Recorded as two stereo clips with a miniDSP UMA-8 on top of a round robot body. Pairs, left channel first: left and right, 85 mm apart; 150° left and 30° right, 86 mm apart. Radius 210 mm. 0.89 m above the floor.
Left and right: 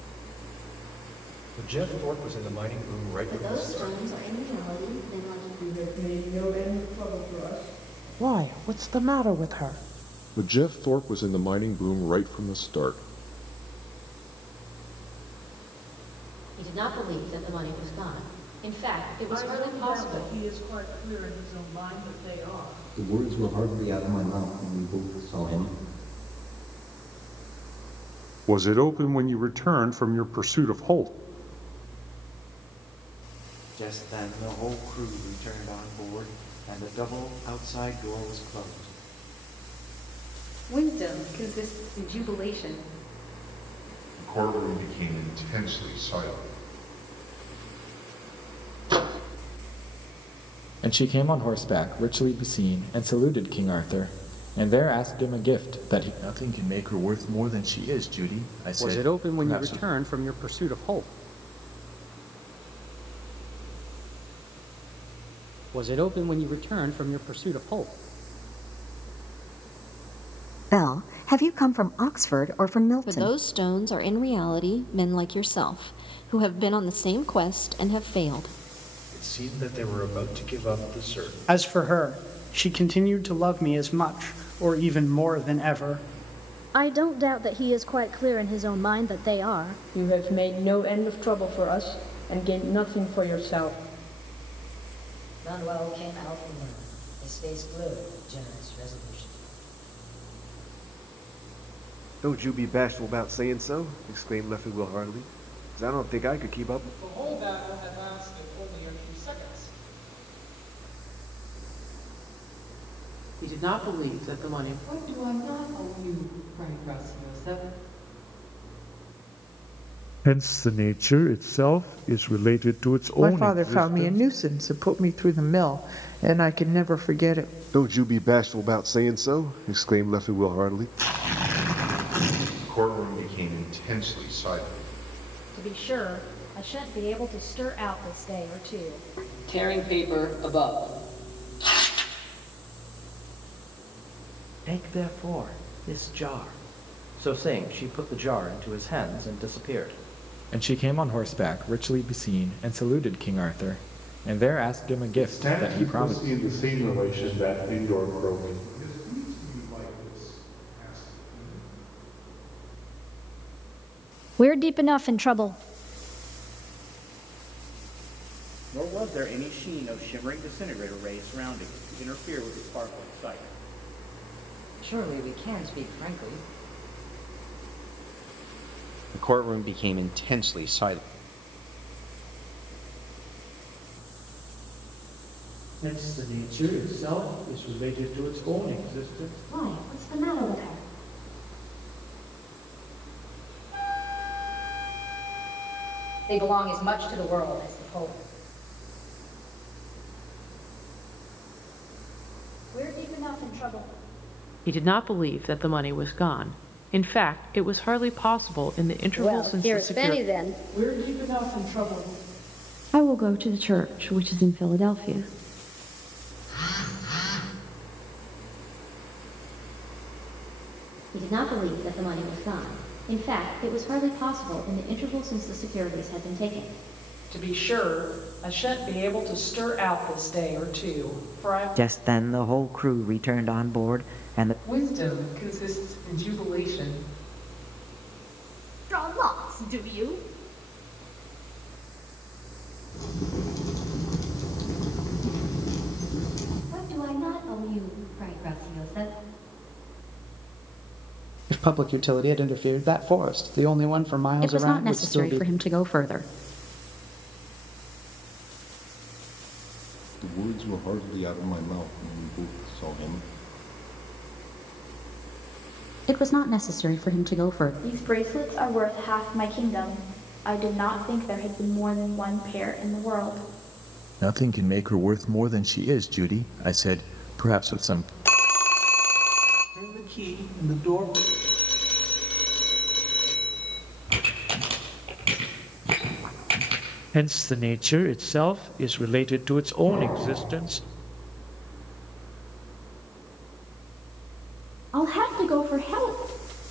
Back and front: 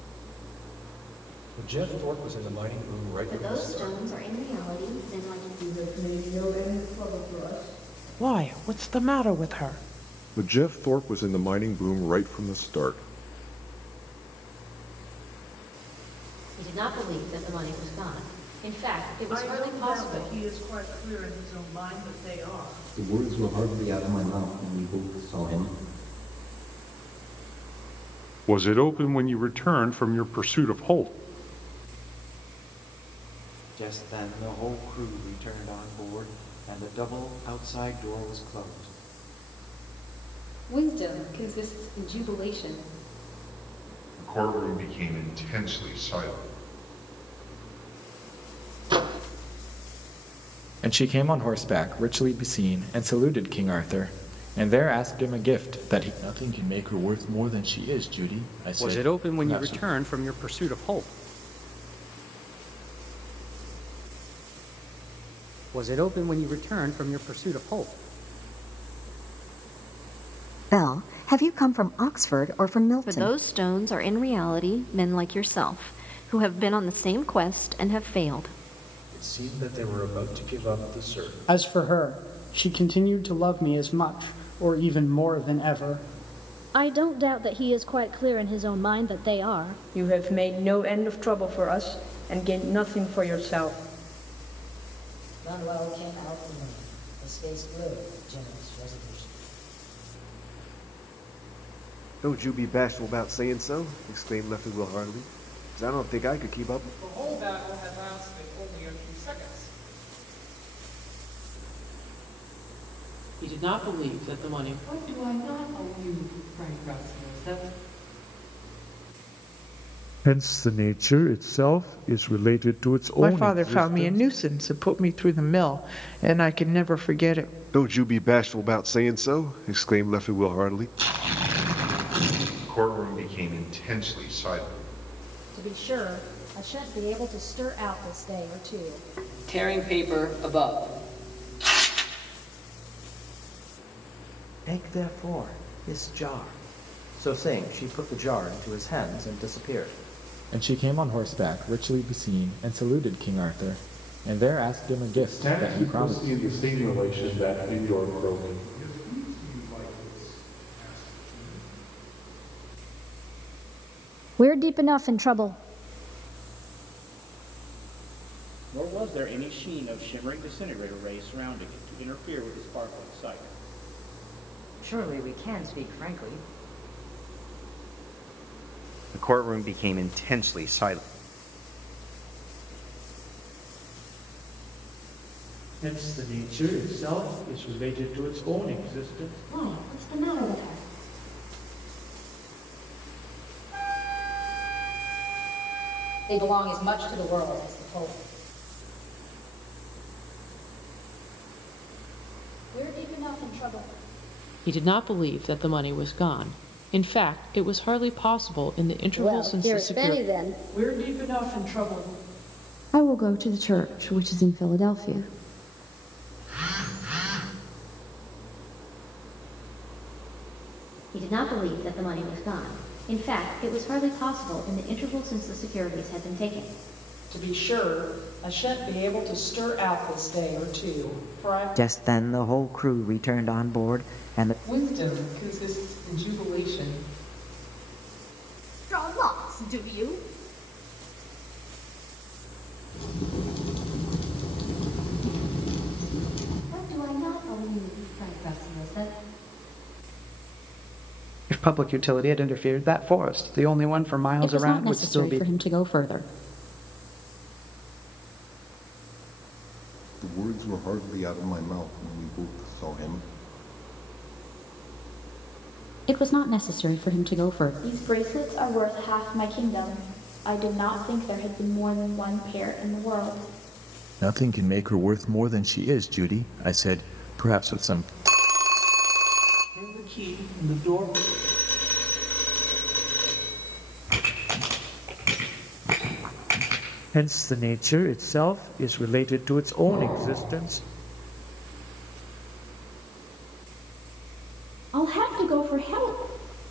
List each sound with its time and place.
1.6 s a man speaking: 15° right, 5.5 m
3.3 s a woman speaking: 130° right, 6.5 m
5.6 s a woman speaking: 160° right, 9 m
8.2 s a woman speaking: 125° right, 0.9 m
10.4 s a man speaking: 95° left, 0.7 m
16.6 s a woman speaking: 70° right, 6.5 m
19.3 s a woman speaking: 115° right, 7 m
23.0 s a man speaking: 70° right, 4 m
28.5 s a man speaking: 135° right, 0.7 m
33.8 s a man speaking: 125° left, 2.5 m
40.7 s a woman speaking: 160° left, 3.5 m
44.2 s a man speaking: 120° right, 6 m
48.9 s a microwave: 60° right, 0.9 m
50.8 s a man speaking: 55° left, 1.0 m
56.2 s a man speaking: 45° right, 1.5 m
58.8 s a man speaking: 120° right, 0.8 m
65.7 s a man speaking: 75° right, 0.8 m
70.7 s a woman speaking: 120° left, 0.6 m
73.1 s a woman speaking: 80° left, 0.6 m
79.1 s a man speaking: 10° left, 5.5 m
81.5 s a man speaking: straight behind, 0.9 m
86.7 s a woman speaking: 50° right, 0.5 m
90.0 s a woman speaking: 65° left, 2 m
95.4 s a man speaking: 170° left, 6 m
102.2 s a man speaking: 150° right, 0.8 m
107.0 s a woman speaking: 85° right, 9.5 m
113.4 s a woman speaking: 40° right, 3 m
114.9 s a woman speaking: 135° right, 8.5 m
120.2 s a man speaking: 125° left, 0.6 m
123.2 s a woman speaking: 125° right, 0.8 m
127.7 s a man speaking: 125° right, 0.5 m
131.0 s tearing paper: 35° right, 6 m
132.6 s a man speaking: 110° right, 5 m
135.5 s a woman speaking: 20° left, 2 m
139.2 s tearing paper: 60° left, 3 m
144.7 s a man speaking: 155° right, 1.9 m
150.5 s a man speaking: 5° left, 0.7 m
155.2 s a man speaking: 145° left, 4 m
158.6 s a man speaking: 145° right, 8.5 m
164.4 s a woman speaking: straight ahead, 0.5 m
168.7 s a man speaking: 30° right, 2.5 m
174.8 s a man speaking: 85° right, 2.5 m
179.1 s a man speaking: 90° right, 0.6 m
185.8 s a man speaking: 110° right, 4.5 m
189.5 s a woman speaking: 145° left, 8 m
193.7 s a flute: 100° right, 7 m
196.3 s a woman speaking: 160° left, 5 m
202.7 s a woman speaking: 150° left, 6 m
204.7 s a woman speaking: 160° left, 0.6 m
209.2 s a woman speaking: 10° left, 1.5 m
210.7 s a woman speaking: 120° right, 8.5 m
212.9 s a woman speaking: 160° right, 0.9 m
216.4 s a phone buzzing: 45° left, 2 m
221.1 s a woman speaking: 135° right, 3 m
227.3 s a woman speaking: 165° left, 5.5 m
231.8 s a man speaking: 155° right, 0.5 m
234.6 s a woman speaking: 145° left, 7.5 m
238.9 s a woman speaking: 155° right, 2.5 m
242.9 s a crack: 140° left, 2.5 m
246.7 s a woman speaking: 160° right, 8 m
251.5 s a man speaking: 105° right, 0.9 m
254.4 s a woman speaking: 170° left, 0.8 m
260.2 s a man speaking: 95° left, 1.8 m
266.1 s a woman speaking: 135° left, 1.1 m
267.8 s a woman speaking: 160° left, 4 m
274.2 s a man speaking: 60° right, 0.7 m
278.2 s a phone ringing: 25° left, 0.7 m
279.8 s a man speaking: 20° right, 4 m
281.1 s a phone ringing: 85° left, 3 m
284.1 s a pop: 90° right, 2.5 m
287.1 s a man speaking: 170° right, 0.8 m
289.9 s an explosion: 160° left, 9 m
294.9 s a woman speaking: 30° right, 1.9 m